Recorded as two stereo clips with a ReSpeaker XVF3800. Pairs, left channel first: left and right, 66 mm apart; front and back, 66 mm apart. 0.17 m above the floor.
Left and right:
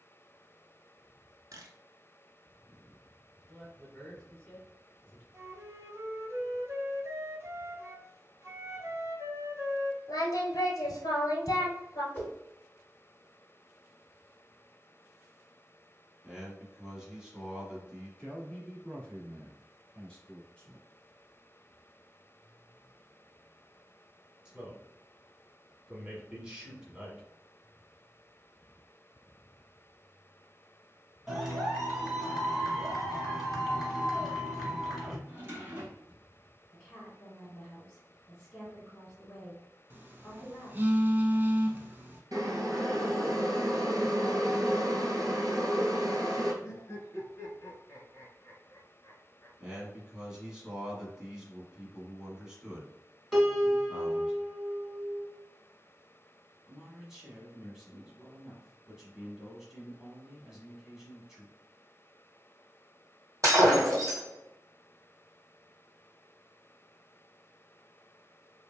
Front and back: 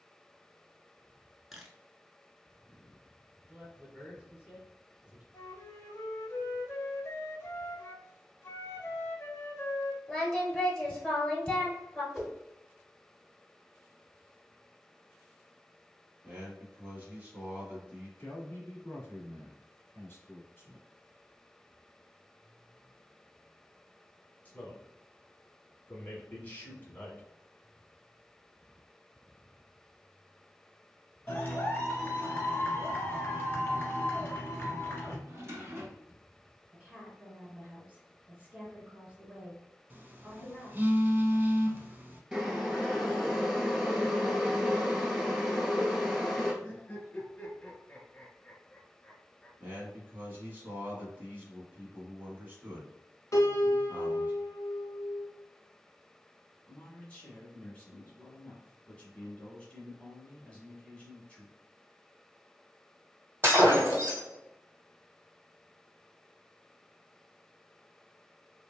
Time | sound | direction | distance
1.5 | a camera shutter | 95° right | 0.6 m
3.5 | a man speaking | 135° left | 1.1 m
5.3 | a flute | 50° right | 0.5 m
10.1 | singing | 80° left | 1.0 m
12.1 | a whoosh | 70° left | 1.3 m
16.2 | a man speaking | 155° right | 1.2 m
18.2 | a man speaking | 25° left | 1.5 m
24.4 | a man speaking | 25° right | 1.1 m
31.3 | a clap | 10° right | 1.2 m
35.3 | a drawer | 140° right | 1.2 m
36.7 | a woman speaking | 155° left | 1.5 m
39.9 | a phone buzzing | 135° right | 0.5 m
42.3 | boiling | 100° right | 1.2 m
46.6 | laughter | 65° left | 1.5 m
49.6 | a man speaking | 160° right | 1.1 m
53.3 | a piano | straight ahead | 1.1 m
56.7 | a man speaking | 20° right | 1.1 m
63.4 | breaking glass | 130° right | 1.6 m